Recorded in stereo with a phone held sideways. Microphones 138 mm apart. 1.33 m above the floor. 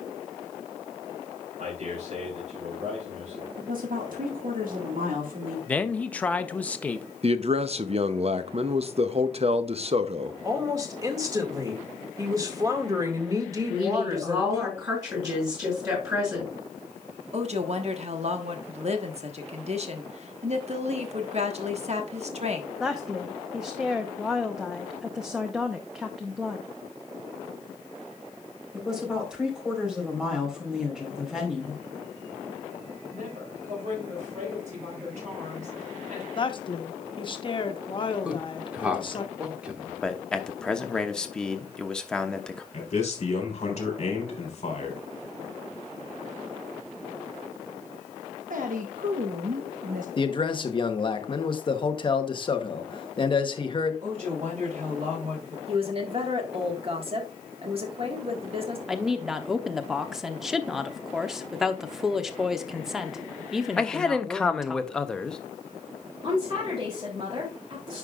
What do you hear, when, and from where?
1.6 s a man speaking: 55° right (ahead or behind), 3 m
3.6 s a woman speaking: 80° right, 1.8 m
5.7 s a man speaking: 10° left (ahead or behind), 0.6 m
7.2 s a man speaking: 50° right (ahead or behind), 0.6 m
10.4 s a woman speaking: 25° right (ahead or behind), 1.9 m
13.7 s a woman speaking: 25° right (ahead or behind), 5 m
17.3 s a woman speaking: 50° right (ahead or behind), 1.2 m
22.8 s a woman speaking: 5° right (ahead or behind), 0.7 m
28.7 s a woman speaking: 5° right (ahead or behind), 4 m
33.1 s a woman speaking: 60° right (ahead or behind), 6 m
36.4 s a woman speaking: 35° left (ahead or behind), 1.0 m
38.2 s a man speaking: 10° right (ahead or behind), 1.5 m
40.0 s a man speaking: 5° left (ahead or behind), 0.9 m
42.7 s a man speaking: 50° left (ahead or behind), 3 m
48.5 s a woman speaking: 75° right (ahead or behind), 0.9 m
50.2 s a man speaking: 35° left (ahead or behind), 0.9 m
54.0 s a woman speaking: 55° right (ahead or behind), 5.5 m
55.7 s a woman speaking: 45° right (ahead or behind), 1.6 m
58.9 s a woman speaking: 5° right (ahead or behind), 0.8 m
63.8 s a man speaking: 5° left (ahead or behind), 0.7 m
66.2 s a woman speaking: 30° right (ahead or behind), 3 m